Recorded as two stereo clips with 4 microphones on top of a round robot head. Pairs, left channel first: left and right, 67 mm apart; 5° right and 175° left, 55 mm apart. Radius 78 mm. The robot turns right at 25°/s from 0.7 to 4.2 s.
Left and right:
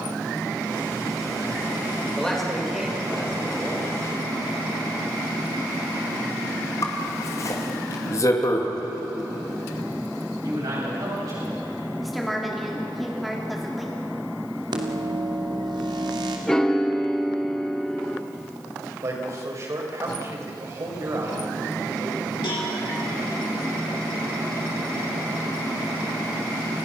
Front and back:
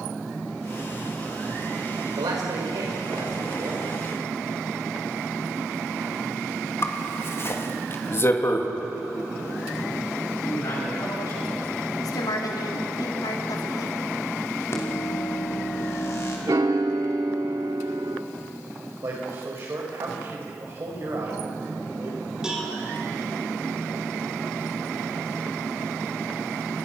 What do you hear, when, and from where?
2.2 s a man speaking: 170° left, 6 m; by 3.9 s 145° right, 6 m
6.8 s a zipper: 40° left, 2.5 m
10.4 s a man speaking: 45° right, 9.5 m
12.0 s a woman speaking: straight ahead, 3.5 m
14.7 s a microwave: 60° right, 2.5 m
16.5 s a piano: 170° left, 1.1 m
19.0 s a man speaking: 130° right, 6.5 m
22.4 s a cowbell: 95° left, 7 m